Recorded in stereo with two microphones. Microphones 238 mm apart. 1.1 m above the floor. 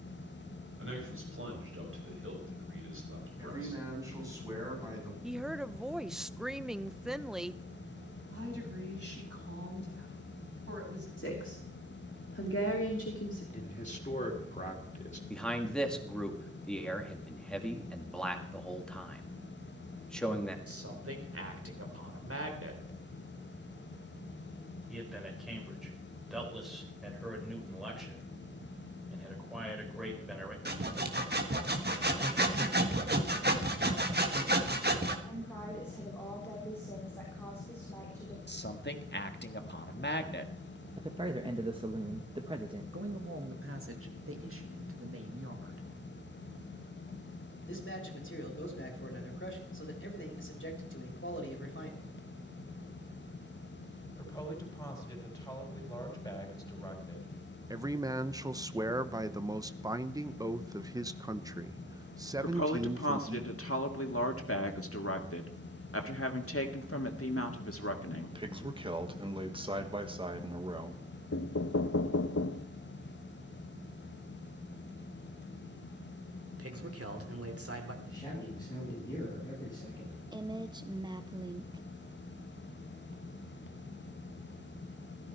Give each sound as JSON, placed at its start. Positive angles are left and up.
{"t": 0.8, "sound": "a man speaking", "side_deg": -60, "distance_m": 6.0}
{"t": 3.4, "sound": "a man speaking", "side_deg": -15, "distance_m": 9.5}
{"t": 5.2, "sound": "a woman speaking", "side_deg": 0, "distance_m": 0.6}
{"t": 8.3, "sound": "a woman speaking", "side_deg": -80, "distance_m": 8.0}
{"t": 11.2, "sound": "a woman speaking", "side_deg": 55, "distance_m": 2.5}
{"t": 13.5, "sound": "a man speaking", "side_deg": 30, "distance_m": 2.5}
{"t": 15.3, "sound": "a man speaking", "side_deg": 5, "distance_m": 2.0}
{"t": 20.7, "sound": "a man speaking", "side_deg": -75, "distance_m": 3.5}
{"t": 24.9, "sound": "a man speaking", "side_deg": 0, "distance_m": 4.5}
{"t": 30.6, "sound": "sawing", "side_deg": -45, "distance_m": 1.5}
{"t": 35.3, "sound": "a woman speaking", "side_deg": 10, "distance_m": 4.0}
{"t": 38.5, "sound": "a man speaking", "side_deg": 50, "distance_m": 1.5}
{"t": 41.0, "sound": "a man speaking", "side_deg": -20, "distance_m": 1.1}
{"t": 42.9, "sound": "a man speaking", "side_deg": -65, "distance_m": 2.0}
{"t": 47.6, "sound": "a man speaking", "side_deg": 55, "distance_m": 3.5}
{"t": 54.2, "sound": "a woman speaking", "side_deg": 15, "distance_m": 4.0}
{"t": 57.7, "sound": "a man speaking", "side_deg": -15, "distance_m": 0.8}
{"t": 62.4, "sound": "a woman speaking", "side_deg": 70, "distance_m": 1.8}
{"t": 68.3, "sound": "a man speaking", "side_deg": -20, "distance_m": 1.5}
{"t": 71.3, "sound": "knocking", "side_deg": 70, "distance_m": 0.6}
{"t": 76.6, "sound": "a man speaking", "side_deg": -75, "distance_m": 2.5}
{"t": 78.0, "sound": "a man speaking", "side_deg": 20, "distance_m": 9.0}
{"t": 80.3, "sound": "a woman speaking", "side_deg": -20, "distance_m": 0.7}